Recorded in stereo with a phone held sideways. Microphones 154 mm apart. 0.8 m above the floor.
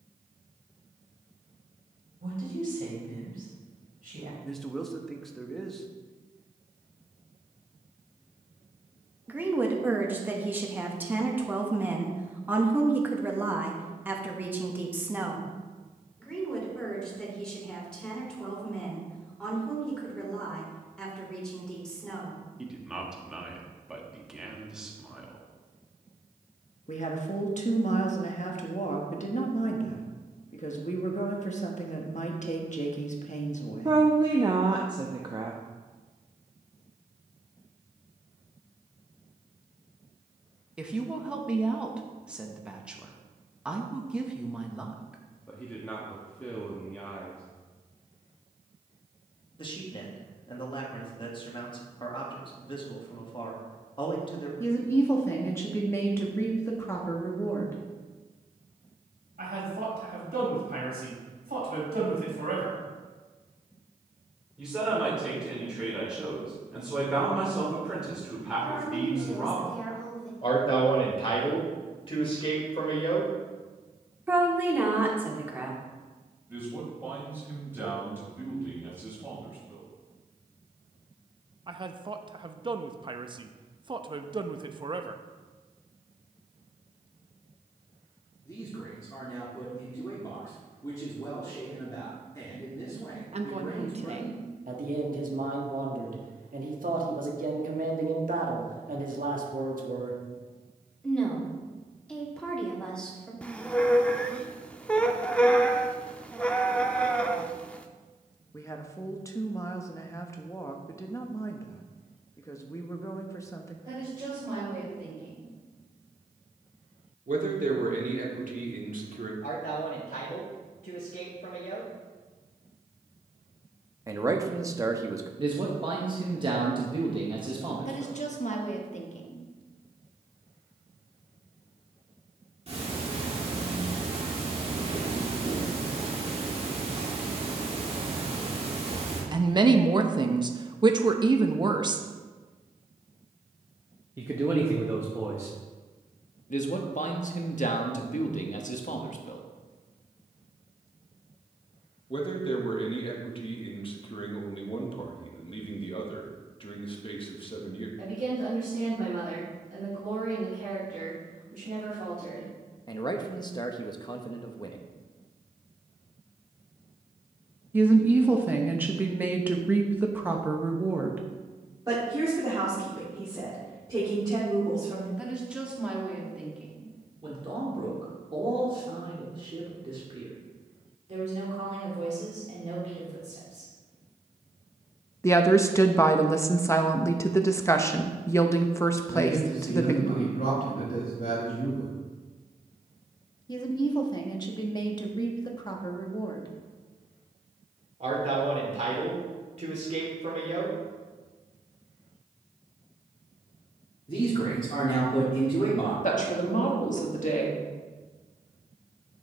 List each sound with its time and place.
2.2 s a woman speaking: 70° right (ahead or behind), 3.5 m
4.4 s a man speaking: centre (ahead or behind), 0.9 m
9.3 s a woman speaking: 10° right (ahead or behind), 1.1 m
16.2 s a woman speaking: 5° left (ahead or behind), 3 m
22.6 s a man speaking: 5° right (ahead or behind), 1.4 m
26.9 s a woman speaking: 50° left (ahead or behind), 1.2 m
33.9 s a woman speaking: 25° right (ahead or behind), 0.6 m
40.8 s a woman speaking: 5° right (ahead or behind), 1.0 m
45.5 s a man speaking: 10° left (ahead or behind), 1.0 m
49.6 s a man speaking: 35° left (ahead or behind), 1.5 m
54.6 s a woman speaking: 15° left (ahead or behind), 1.0 m
59.4 s a man speaking: 80° right, 4 m
64.6 s a man speaking: 5° right (ahead or behind), 2.5 m
68.6 s a woman speaking: 5° left (ahead or behind), 3 m
70.4 s a man speaking: 35° left (ahead or behind), 3 m
74.3 s a woman speaking: 10° right (ahead or behind), 1.6 m
76.5 s a man speaking: 15° right (ahead or behind), 3.5 m
81.7 s a man speaking: 30° right (ahead or behind), 0.6 m
88.5 s a man speaking: 20° left (ahead or behind), 1.6 m
93.3 s a woman speaking: 45° right (ahead or behind), 0.8 m
94.7 s a man speaking: 60° right (ahead or behind), 1.6 m
101.0 s a woman speaking: 5° left (ahead or behind), 2 m
103.4 s a squeak: 10° left (ahead or behind), 0.6 m
108.5 s a woman speaking: 20° left (ahead or behind), 0.8 m
113.8 s a woman speaking: 30° right (ahead or behind), 3.5 m
117.3 s a man speaking: 60° right (ahead or behind), 1.6 m
119.4 s a man speaking: 70° left (ahead or behind), 3 m
124.1 s a man speaking: 20° right (ahead or behind), 0.8 m
125.4 s a man speaking: 30° right (ahead or behind), 1.0 m
127.8 s a woman speaking: 50° left (ahead or behind), 1.1 m
132.7 s ticking: 40° right (ahead or behind), 2 m
139.3 s a woman speaking: 30° right (ahead or behind), 0.6 m
144.2 s a man speaking: 15° right (ahead or behind), 0.9 m
146.5 s a man speaking: 55° left (ahead or behind), 1.0 m
152.1 s a man speaking: 35° left (ahead or behind), 1.1 m
158.0 s a woman speaking: 65° right (ahead or behind), 4 m
162.9 s a man speaking: 30° left (ahead or behind), 0.8 m
167.7 s a woman speaking: 10° right (ahead or behind), 0.9 m
171.9 s a woman speaking: 25° right (ahead or behind), 2 m
175.2 s a woman speaking: 5° right (ahead or behind), 1.9 m
177.2 s a man speaking: 35° right (ahead or behind), 1.7 m
181.1 s a woman speaking: 50° right (ahead or behind), 2 m
185.2 s a woman speaking: 20° left (ahead or behind), 0.6 m
189.1 s a man speaking: 75° left (ahead or behind), 3.5 m
193.5 s a woman speaking: 30° left (ahead or behind), 1.1 m
198.0 s a man speaking: 45° right (ahead or behind), 2.5 m
204.1 s a man speaking: 30° left (ahead or behind), 2 m
206.0 s a woman speaking: 55° left (ahead or behind), 1.5 m